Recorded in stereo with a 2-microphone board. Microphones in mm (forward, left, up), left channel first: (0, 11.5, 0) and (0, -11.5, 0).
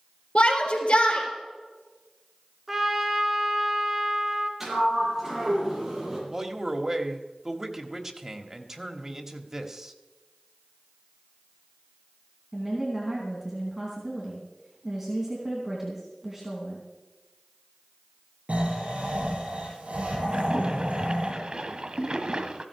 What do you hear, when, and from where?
0.3 s a shout: 70° left (ahead or behind), 3.5 m
2.7 s a trumpet: 10° right (ahead or behind), 2.5 m
4.6 s a sliding door: 10° right (ahead or behind), 7.5 m
6.3 s a man speaking: 20° right (ahead or behind), 1.2 m
12.5 s a woman speaking: 10° right (ahead or behind), 3 m
18.5 s snoring: 80° right, 7 m
20.3 s a splash: 45° right (ahead or behind), 1.6 m